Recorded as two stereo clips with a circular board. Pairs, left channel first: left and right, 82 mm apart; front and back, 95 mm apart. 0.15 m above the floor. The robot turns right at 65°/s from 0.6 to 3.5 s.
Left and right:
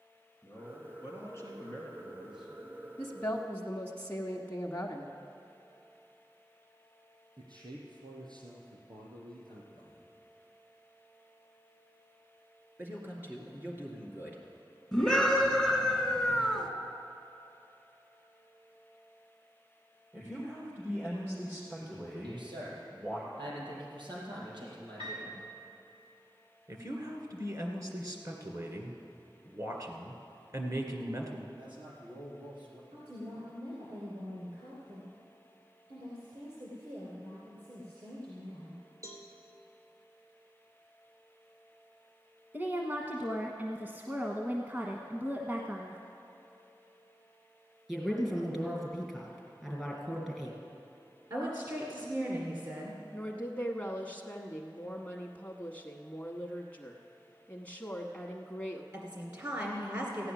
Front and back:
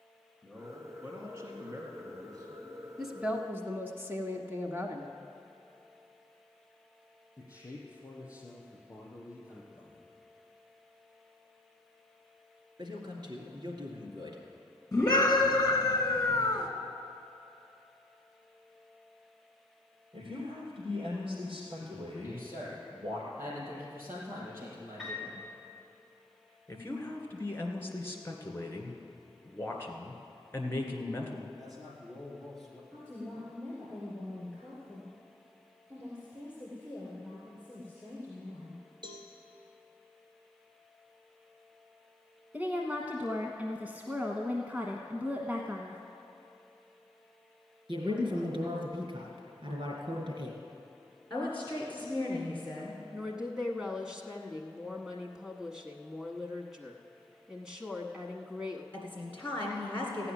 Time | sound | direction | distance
0.4 | a man speaking | 80° left | 1.9 m
3.0 | a woman speaking | 100° left | 1.1 m
7.4 | a man speaking | 55° right | 5 m
12.8 | a man speaking | 150° right | 2.5 m
14.9 | a scream | straight ahead | 1.6 m
20.1 | a woman speaking | 155° right | 4.5 m
22.2 | a man speaking | 115° right | 4.5 m
25.0 | a piano | 90° right | 5 m
26.7 | a woman speaking | 55° right | 2 m
31.6 | a man speaking | 90° right | 4 m
32.9 | a woman speaking | 65° right | 3 m
39.0 | a cowbell | 140° right | 1.9 m
42.5 | a woman speaking | 125° right | 1.1 m
47.9 | a man speaking | 175° right | 3 m
51.3 | a woman speaking | 65° right | 2.5 m
53.1 | a woman speaking | 110° left | 1.1 m
58.9 | a woman speaking | 60° right | 2 m